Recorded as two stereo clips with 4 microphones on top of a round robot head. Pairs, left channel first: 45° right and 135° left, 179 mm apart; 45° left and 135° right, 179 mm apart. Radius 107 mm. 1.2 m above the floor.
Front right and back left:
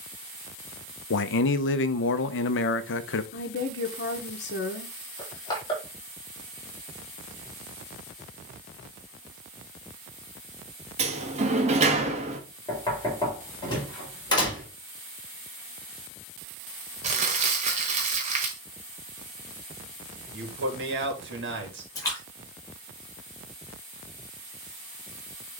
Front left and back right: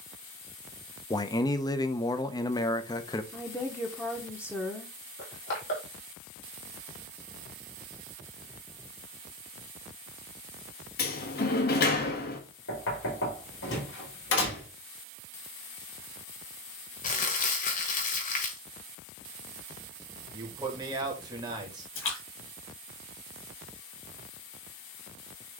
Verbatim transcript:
why any living mortal in America could have... I beg your pardon, sir. You put me out two nights.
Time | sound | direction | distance
1.1 | a man speaking | 25° right | 0.7 m
3.3 | a woman speaking | 30° right | 1.2 m
5.2 | crushing | 20° left | 4 m
11.0 | a sliding door | 80° left | 1.4 m
12.7 | knocking | 25° left | 3.5 m
17.0 | crumpling | 85° left | 1.4 m
20.3 | a man speaking | 155° left | 2.5 m
21.9 | a splash | 30° left | 4 m